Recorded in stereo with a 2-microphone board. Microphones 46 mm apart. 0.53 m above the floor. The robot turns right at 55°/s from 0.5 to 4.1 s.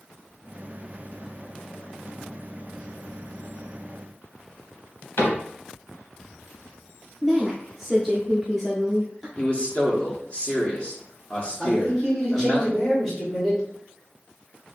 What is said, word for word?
Now, said J P suddenly. He was stoical, serious, austere. I think you need to change your hair, Mister Bennett.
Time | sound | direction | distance
5.2 | a cupboard door | 55° left (ahead or behind) | 1.0 m
7.2 | a woman speaking | 5° right (ahead or behind) | 0.7 m
9.4 | a man speaking | 25° left (ahead or behind) | 0.9 m
11.6 | a man speaking | centre (ahead or behind) | 1.8 m